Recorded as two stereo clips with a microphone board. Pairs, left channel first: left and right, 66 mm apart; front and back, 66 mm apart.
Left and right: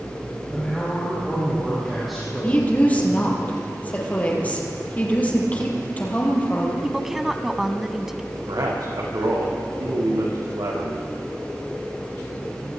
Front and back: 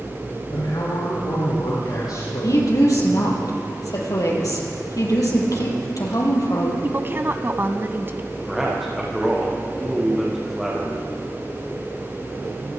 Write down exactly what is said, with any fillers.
Ye do's not, said Philebus. Ye do's keep to home from. People cannot go on living together. Perhaps, after all, people will live to flatter.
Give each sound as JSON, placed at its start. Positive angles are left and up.
{"t": 0.5, "sound": "a man speaking", "azimuth_deg": 0, "distance_m": 8.5}
{"t": 2.4, "sound": "a woman speaking", "azimuth_deg": 25, "distance_m": 6.0}
{"t": 6.8, "sound": "a woman speaking", "azimuth_deg": -170, "distance_m": 1.6}
{"t": 8.3, "sound": "a man speaking", "azimuth_deg": -95, "distance_m": 8.0}